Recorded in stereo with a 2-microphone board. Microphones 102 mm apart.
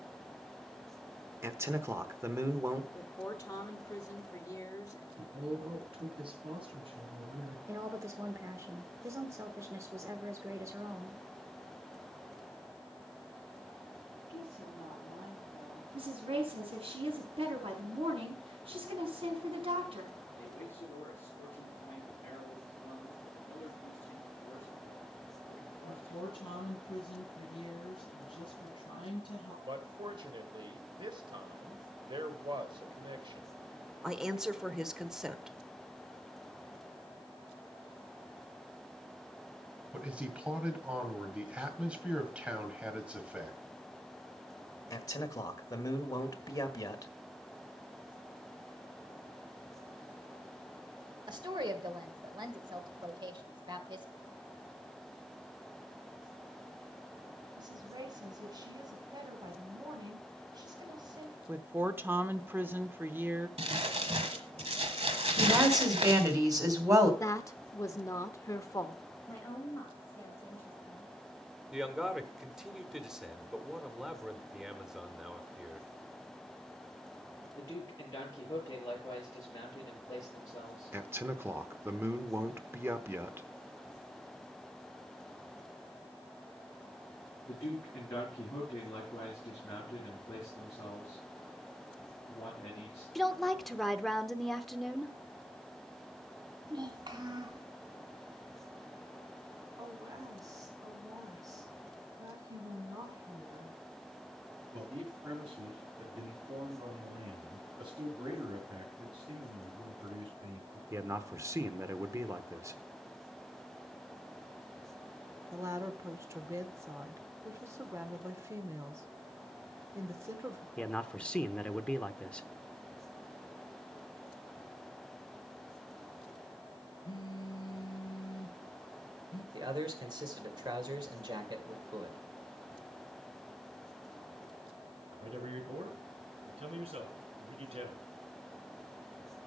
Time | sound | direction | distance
1.4 | a man speaking | 25° right (ahead or behind) | 1.0 m
2.9 | a woman speaking | 25° left (ahead or behind) | 1.0 m
5.2 | a woman speaking | 60° right (ahead or behind) | 5 m
7.7 | a woman speaking | 30° right (ahead or behind) | 0.9 m
14.2 | a woman speaking | 30° left (ahead or behind) | 8.5 m
15.9 | a woman speaking | 65° right (ahead or behind) | 4.5 m
20.4 | a man speaking | 25° left (ahead or behind) | 9 m
25.8 | a woman speaking | 45° left (ahead or behind) | 8 m
29.6 | a man speaking | 55° right (ahead or behind) | 1.9 m
34.0 | a woman speaking | 5° right (ahead or behind) | 1.0 m
39.9 | a man speaking | 10° right (ahead or behind) | 2.5 m
44.9 | a man speaking | 35° left (ahead or behind) | 1.5 m
51.3 | a woman speaking | 50° right (ahead or behind) | 1.7 m
57.5 | a woman speaking | 45° right (ahead or behind) | 3.5 m
61.5 | a woman speaking | 20° right (ahead or behind) | 0.8 m
63.6 | crumpling | 75° right (ahead or behind) | 1.2 m
65.4 | a woman speaking | 35° right (ahead or behind) | 3 m
67.2 | a woman speaking | 30° left (ahead or behind) | 0.8 m
69.3 | a woman speaking | 20° left (ahead or behind) | 2.5 m
71.7 | a man speaking | 5° right (ahead or behind) | 1.4 m
77.5 | a man speaking | 35° left (ahead or behind) | 8.5 m
80.9 | a man speaking | 25° right (ahead or behind) | 0.8 m
87.5 | a man speaking | 30° left (ahead or behind) | 6 m
93.2 | a woman speaking | centre (ahead or behind) | 0.7 m
96.7 | a child speaking | 45° right (ahead or behind) | 1.8 m
99.8 | a woman speaking | 35° right (ahead or behind) | 3.5 m
104.7 | a man speaking | 55° right (ahead or behind) | 3.5 m
110.9 | a man speaking | 30° right (ahead or behind) | 1.0 m
115.5 | a woman speaking | 30° right (ahead or behind) | 1.1 m
120.8 | a man speaking | 10° left (ahead or behind) | 0.8 m
127.0 | a phone buzzing | 45° left (ahead or behind) | 0.7 m
129.5 | a man speaking | 50° right (ahead or behind) | 2 m
135.1 | a man speaking | 75° right (ahead or behind) | 5 m